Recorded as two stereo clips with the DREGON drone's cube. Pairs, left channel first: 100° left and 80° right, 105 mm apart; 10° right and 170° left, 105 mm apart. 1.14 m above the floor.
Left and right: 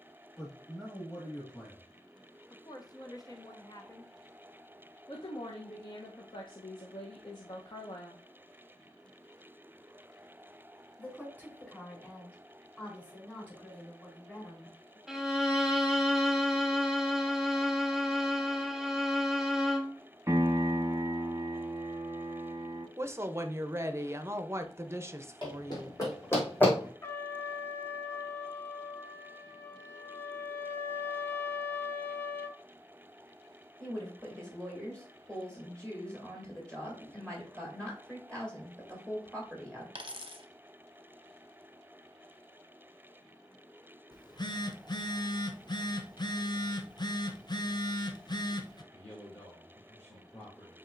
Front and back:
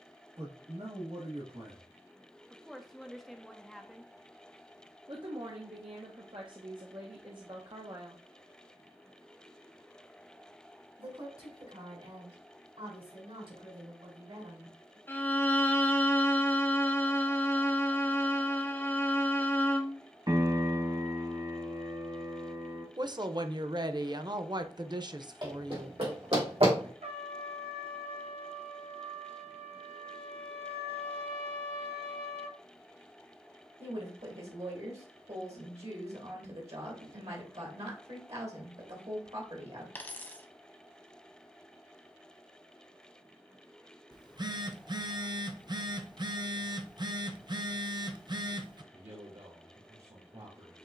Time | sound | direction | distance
0.4 | a man speaking | 170° right | 1.5 m
2.5 | a woman speaking | 80° left | 0.7 m
5.1 | a woman speaking | 135° left | 0.7 m
11.0 | a woman speaking | 175° left | 3 m
15.1 | a violin | 5° left | 0.6 m
20.3 | a piano | 140° right | 0.8 m
23.0 | a woman speaking | 140° right | 0.5 m
25.4 | running footsteps | 135° left | 3 m
27.0 | a trumpet | 170° left | 0.8 m
33.8 | a woman speaking | straight behind | 1.5 m
40.0 | a dropped coin | 75° right | 0.7 m
44.1 | a phone buzzing | 135° left | 0.5 m
48.9 | a man speaking | 170° left | 1.5 m